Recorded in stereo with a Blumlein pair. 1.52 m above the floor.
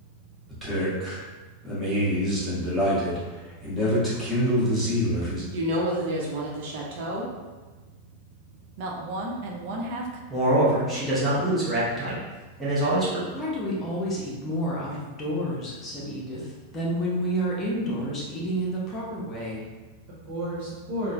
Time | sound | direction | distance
0.5 | a man speaking | 5° right | 1.5 m
5.5 | a woman speaking | 50° right | 0.9 m
8.8 | a woman speaking | 45° right | 0.6 m
10.3 | a man speaking | 5° right | 1.1 m
13.3 | a woman speaking | 25° left | 1.0 m
20.1 | a woman speaking | 40° right | 1.3 m